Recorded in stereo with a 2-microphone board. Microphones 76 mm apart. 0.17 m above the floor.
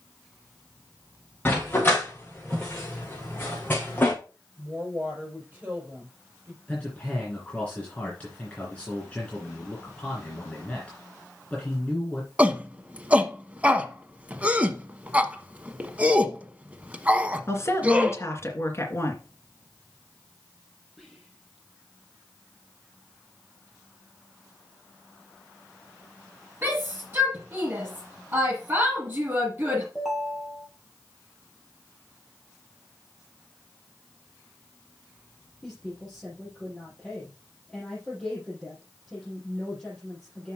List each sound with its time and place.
1.4 s a dog barking: 30° left (ahead or behind), 5 m
4.6 s a woman speaking: 15° right (ahead or behind), 5 m
6.7 s a man speaking: 20° left (ahead or behind), 2.5 m
12.4 s a shout: 20° right (ahead or behind), 1.0 m
17.5 s a woman speaking: 40° left (ahead or behind), 2.5 m
21.0 s whispering: centre (ahead or behind), 4 m
26.6 s a shout: 25° right (ahead or behind), 4.5 m
29.9 s a ringtone: centre (ahead or behind), 3 m
35.6 s a woman speaking: 10° left (ahead or behind), 4 m